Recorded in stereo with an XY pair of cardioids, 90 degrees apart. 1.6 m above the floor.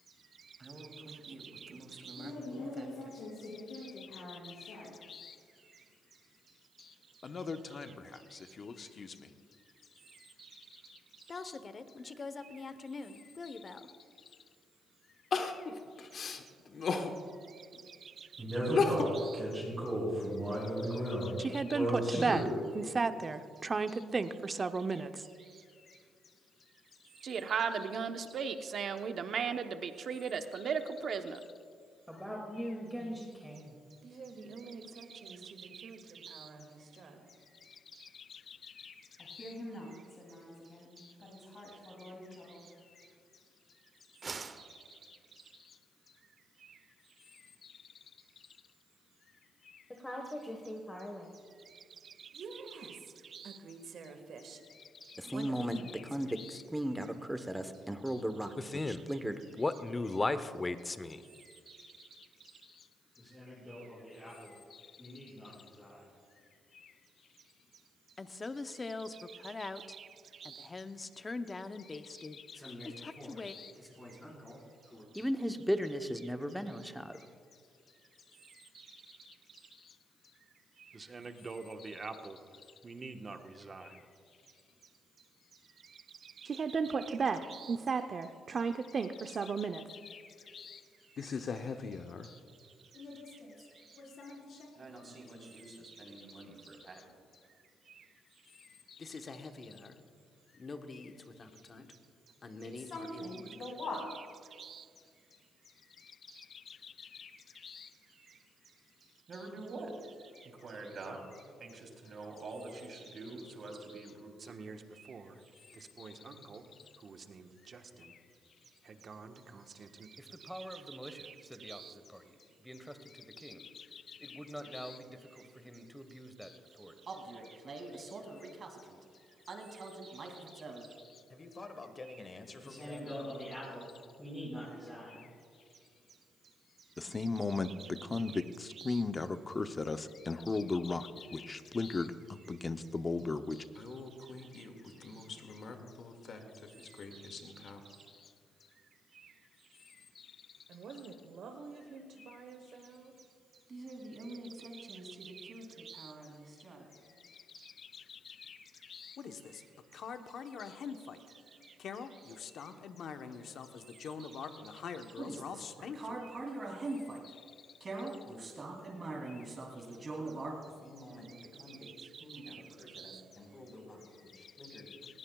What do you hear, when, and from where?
0.6 s a man speaking: 35° right, 3 m
2.1 s a woman speaking: 65° left, 6 m
7.2 s a man speaking: 45° left, 0.9 m
11.3 s a woman speaking: 40° left, 0.9 m
15.3 s crying: 55° left, 1.1 m
18.4 s a man speaking: 20° right, 5.5 m
21.4 s a woman speaking: 30° right, 0.7 m
27.2 s a woman speaking: 60° right, 0.9 m
32.1 s a woman speaking: straight ahead, 2.5 m
34.0 s a woman speaking: 60° right, 2 m
39.2 s a woman speaking: 35° left, 3 m
44.2 s a whoosh: 40° right, 0.8 m
49.9 s a woman speaking: 15° left, 1.3 m
52.3 s a woman speaking: 65° right, 1.6 m
55.2 s a man speaking: 5° right, 1.0 m
58.6 s a man speaking: 25° left, 0.7 m
63.2 s a man speaking: 20° left, 6 m
68.2 s a woman speaking: 30° left, 0.7 m
72.5 s a man speaking: 20° left, 4.5 m
75.2 s a man speaking: straight ahead, 0.9 m
80.9 s a man speaking: 35° right, 1.2 m
86.5 s a woman speaking: 45° right, 0.6 m
91.2 s a man speaking: 55° left, 0.7 m
92.9 s a woman speaking: 70° left, 4.5 m
94.8 s a man speaking: 40° right, 4 m
99.0 s a man speaking: 40° left, 1.1 m
102.6 s a woman speaking: 60° left, 4.5 m
109.3 s a man speaking: 50° right, 3 m
114.4 s a man speaking: 50° right, 1.2 m
120.2 s a man speaking: straight ahead, 1.2 m
127.1 s a man speaking: 50° right, 2.5 m
131.3 s a man speaking: 35° left, 1.4 m
132.6 s a man speaking: 25° left, 5 m
137.0 s a man speaking: 30° left, 0.7 m
143.8 s a man speaking: 60° left, 2.0 m
150.7 s a woman speaking: 70° right, 1.1 m
153.7 s a woman speaking: 40° right, 3 m
159.2 s a man speaking: 65° left, 1.0 m
165.2 s a man speaking: 35° right, 3 m
170.7 s a man speaking: 35° left, 4.5 m